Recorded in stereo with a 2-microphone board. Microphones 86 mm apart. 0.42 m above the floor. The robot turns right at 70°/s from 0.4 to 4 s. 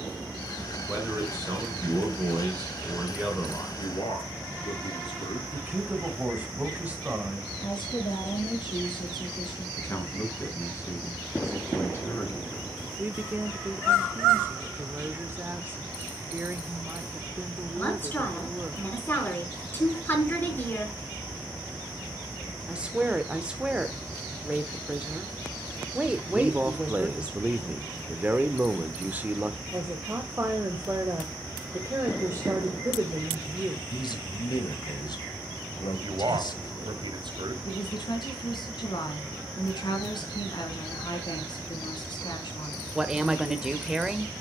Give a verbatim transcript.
Whether it's some of your boys or the other lot. You walk. You kick of a horse, broke his thigh. As for that, I may choose such a district. The Count looked at me, as if to interrogate her. We began to be uneasy at the Rover's absence, fearing he might have been the month's trial and a salary two hundred a year. I swear it, I swear it, raved the prisoner. Wait, wait, leave off plays, believe me. The very moment you see luck. As it caught fire and flared up, the characters started vividly into view. These miracles. Well, you walk, repeated Scrooge. It was the twenty-first of July when the travelers came out on the high banks of the North Saskatchewan. What am I going to do, Perry?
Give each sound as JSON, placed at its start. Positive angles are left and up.
{"t": 0.9, "sound": "a man speaking", "azimuth_deg": -170, "distance_m": 5.0}
{"t": 3.8, "sound": "a man speaking", "side_deg": 60, "distance_m": 4.5}
{"t": 5.5, "sound": "a man speaking", "side_deg": -20, "distance_m": 3.0}
{"t": 7.6, "sound": "a woman speaking", "side_deg": 75, "distance_m": 4.5}
{"t": 9.8, "sound": "a man speaking", "side_deg": 35, "distance_m": 4.5}
{"t": 13.0, "sound": "a woman speaking", "side_deg": -25, "distance_m": 0.8}
{"t": 17.8, "sound": "a woman speaking", "side_deg": 25, "distance_m": 5.0}
{"t": 22.7, "sound": "a woman speaking", "side_deg": -10, "distance_m": 1.1}
{"t": 26.3, "sound": "a man speaking", "side_deg": -20, "distance_m": 0.9}
{"t": 29.7, "sound": "a woman speaking", "side_deg": -30, "distance_m": 1.8}
{"t": 33.9, "sound": "a man speaking", "side_deg": 65, "distance_m": 1.9}
{"t": 36.0, "sound": "a man speaking", "side_deg": -65, "distance_m": 1.9}
{"t": 37.6, "sound": "a woman speaking", "side_deg": 65, "distance_m": 4.5}
{"t": 43.0, "sound": "a woman speaking", "side_deg": -5, "distance_m": 1.4}